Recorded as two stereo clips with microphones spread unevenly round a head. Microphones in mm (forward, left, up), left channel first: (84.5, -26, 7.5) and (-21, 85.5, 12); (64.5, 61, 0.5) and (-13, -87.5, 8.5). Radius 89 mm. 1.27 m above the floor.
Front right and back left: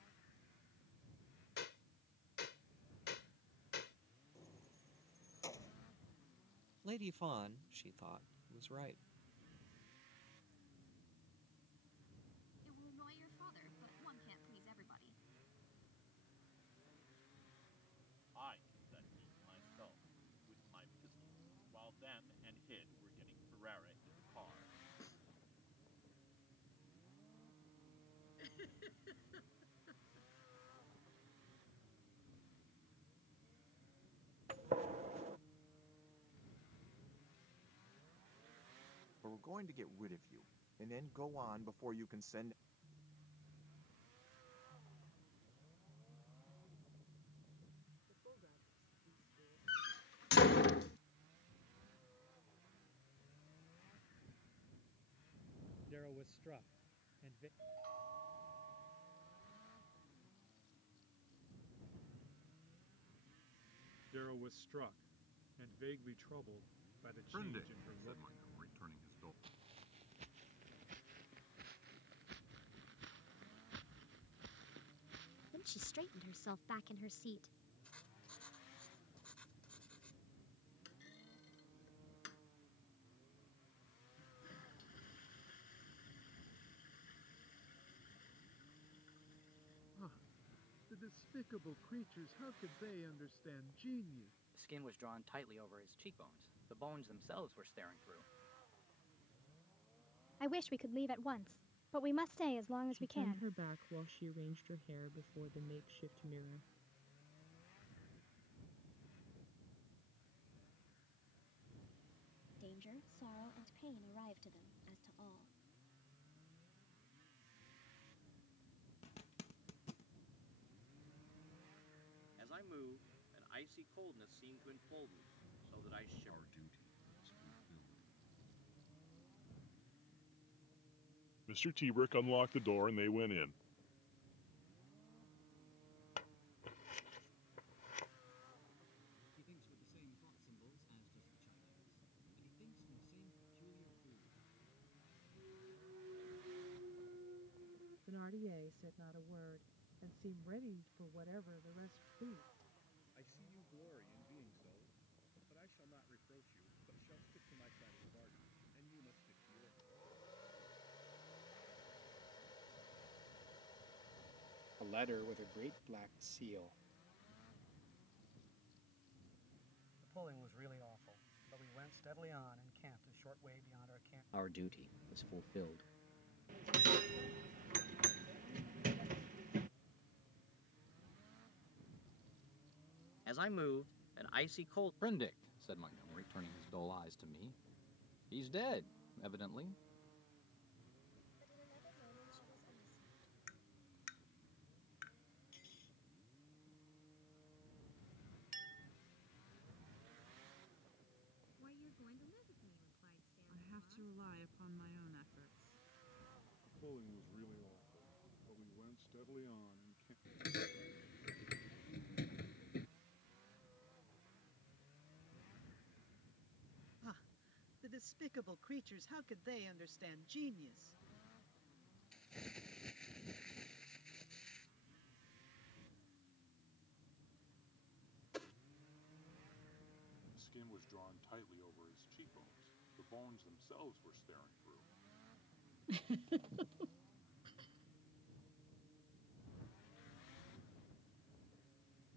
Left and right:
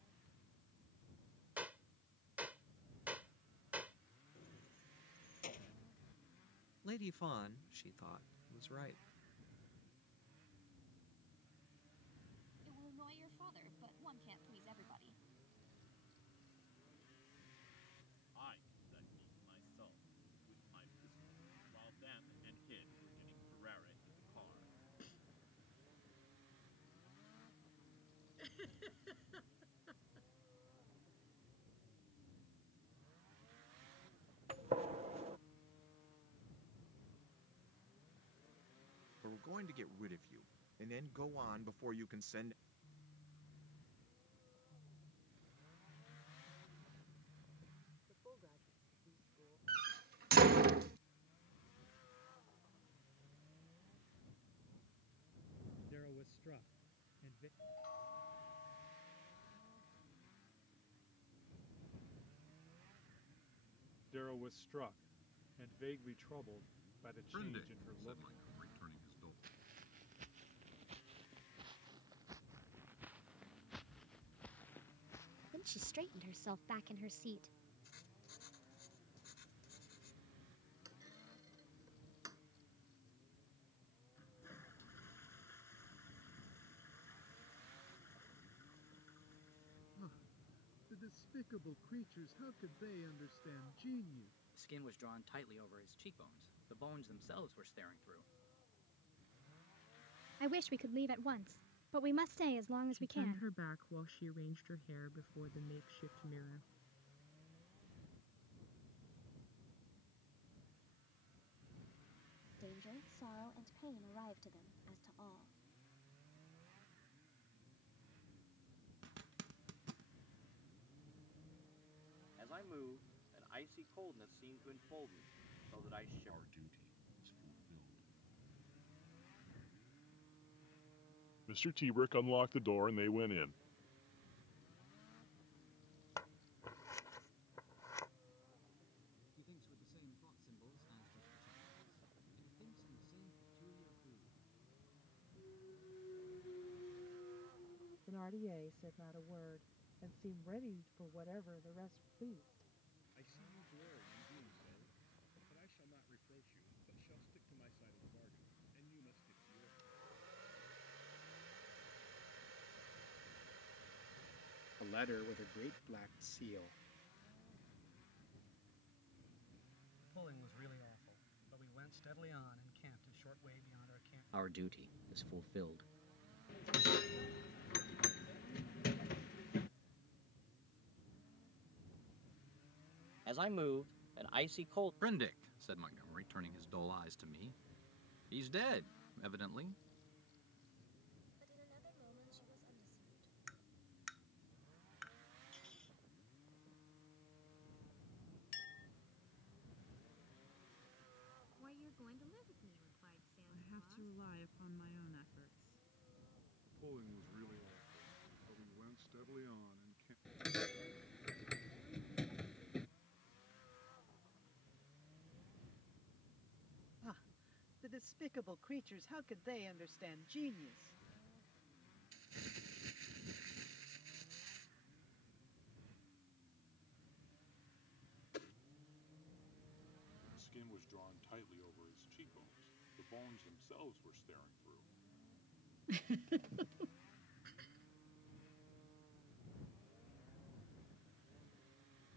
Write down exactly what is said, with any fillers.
Lady Fawn, she thought, was right. It will annoy your father, but one can't please everybody. I did that deed myself, with my pistol, while them and Hid were getting Ferrara into the car. But we're going to get rid of you, and then go on before you can send... Darrow was struck, and Vi- Darrow was struck, and vaguely troubled by the change Brendan, in her lip. Lincoln, returning his goal. Then she straightened herself back in her seat. Ah, the despicable creatures, how could they understand genius? The skin was drawn tightly over his cheekbones. The bones themselves were staring through. I wish we could leave at once, but we must stay as long as we can. She turned her back while she arranged her hair before the makeshift mirror. Danger, sorrow, and pain arrived to them, as to all. As I moved, an icy coldness seemed to enfold me, so that I shivered. Our duty is fulfilled. Mister T-Brick unlocked the door and they went in. He thinks with the same thought symbols as does the Chinese, and he thinks in the same peculiar groove. Thénardier said not a word, and seemed ready for whatever the rest pleased. I see you glory in doing so, but I shall not reproach you, but shall stick to my side of the bargain, and you must stick to yours. A letter with a great black seal. The pulling was really awful, but we went steadily on and camped a short way beyond our camp. Our duty is fulfilled. As I moved, an icy cold... Prendick, said Montgomery, turning his dull eyes to me. He's dead, evidently. But in another moment she was undeceived. Why, you're going to live with me, replied Santa I have Claus. to rely upon my own efforts. The pulling was really awful, but we went steadily on and camped. Ah, the despicable creatures, how could they understand genius? The skin was drawn tightly over his cheekbones. The bones themselves were staring through.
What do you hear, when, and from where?
1.6 s a gunshot: 35° right
4.3 s keys jangling: 25° left
6.8 s a man speaking: 85° left
12.7 s a woman speaking: 65° right
18.4 s a man speaking: 55° left
25.0 s a snare drum: 25° left
28.4 s a giggle: 25° right
34.5 s a gunshot: 175° right
39.2 s a man speaking: 150° right
42.6 s a phone buzzing: 95° left
48.1 s a woman speaking: 160° left
49.7 s a door slam: 85° right
55.9 s a man speaking: 50° left
57.6 s a chime: 105° left
64.1 s a man speaking: 155° left
67.3 s a man speaking: 60° left
69.4 s footsteps: 165° right; by 76.5 s 125° left
75.5 s a woman speaking: 75° right
77.8 s writing: 35° left
80.8 s a clunk: 50° right
84.2 s a toilet flushing: 15° right
90.0 s a man speaking: 35° left
94.5 s a man speaking: 55° left
100.4 s a woman speaking: 130° right
102.9 s a woman speaking: 85° left
112.6 s a woman speaking: 5° right
119.0 s a zipper: 105° right
122.4 s a man speaking: 165° left
126.3 s a man speaking: 80° right
131.5 s a man speaking: 5° left
136.2 s scissors: 10° right
139.4 s a man speaking: 5° right
145.3 s a clunk: 115° left
148.1 s a woman speaking: 150° left
153.2 s a man speaking: 25° left
159.8 s a hair dryer: 115° right
164.8 s a man speaking: 90° left
170.0 s a man speaking: 60° left
174.3 s a man speaking: 95° right
176.5 s a bell: 100° left
183.3 s a man speaking: 60° right
185.0 s a man speaking: 115° right
191.4 s a woman speaking: 90° right
193.5 s tapping: 30° right
195.5 s cutlery clinking: 25° right
198.5 s a clink: 105° left
201.6 s a woman speaking: 30° right
203.5 s a woman speaking: 110° left
206.7 s a man speaking: 105° right
210.2 s a bell: 25° right
217.0 s a man speaking: 160° left
222.1 s crumpling: 135° right
228.3 s a whoosh: 40° left
230.3 s a man speaking: 10° left
235.9 s a giggle: 165° right
237.4 s dishes clattering: 160° right